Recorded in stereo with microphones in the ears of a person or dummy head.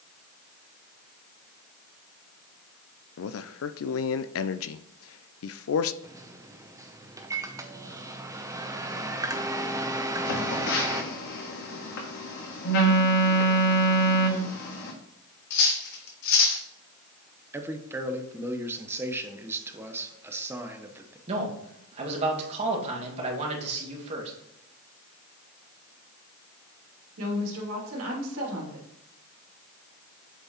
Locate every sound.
3.2 s a man speaking: 65° left (ahead or behind), 0.5 m
6.0 s a microwave: 15° right (ahead or behind), 0.7 m
10.2 s a phone buzzing: 60° left (ahead or behind), 1.5 m
15.5 s cutlery clinking: 55° left (ahead or behind), 1.3 m
17.5 s a man speaking: 10° right (ahead or behind), 0.9 m
21.3 s a man speaking: 35° right (ahead or behind), 1.9 m
27.2 s a woman speaking: 80° right, 2.5 m